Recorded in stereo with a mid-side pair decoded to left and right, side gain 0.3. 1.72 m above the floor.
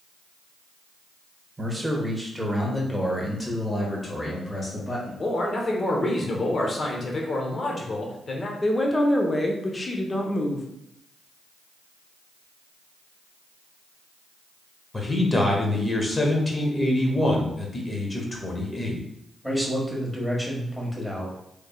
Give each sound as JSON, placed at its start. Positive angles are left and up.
{"t": 1.6, "sound": "a man speaking", "azimuth_deg": -25, "distance_m": 1.5}
{"t": 5.2, "sound": "a man speaking", "azimuth_deg": 50, "distance_m": 1.1}
{"t": 8.6, "sound": "a woman speaking", "azimuth_deg": 30, "distance_m": 0.8}
{"t": 14.9, "sound": "a man speaking", "azimuth_deg": 35, "distance_m": 1.2}
{"t": 19.4, "sound": "a man speaking", "azimuth_deg": 5, "distance_m": 1.7}